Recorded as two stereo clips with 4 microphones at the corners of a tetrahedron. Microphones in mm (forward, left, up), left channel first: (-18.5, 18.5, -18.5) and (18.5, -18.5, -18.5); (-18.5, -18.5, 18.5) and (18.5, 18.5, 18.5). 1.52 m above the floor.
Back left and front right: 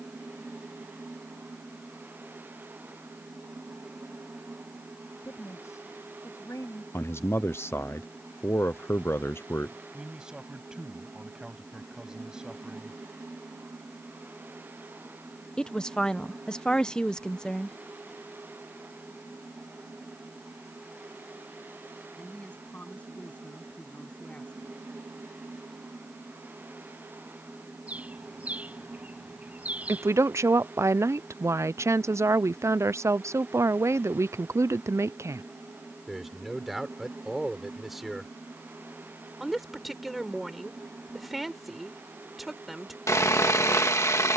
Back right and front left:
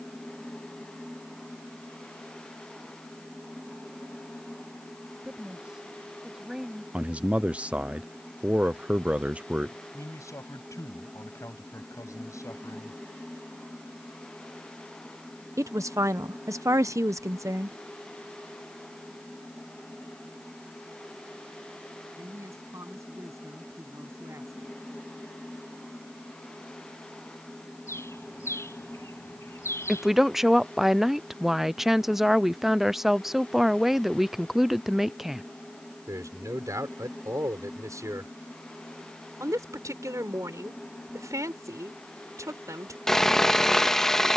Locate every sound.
5.2 s a woman speaking: 120° left; by 6.8 s 125° left
6.9 s a man speaking: 110° left
9.9 s a man speaking: 120° right
15.6 s a woman speaking: 60° left
22.2 s a woman speaking: 70° left
27.9 s a bird: 105° right
29.9 s a woman speaking: 40° right
36.1 s a man speaking: 40° left
39.4 s a woman speaking: 45° left
43.1 s sawing: 145° left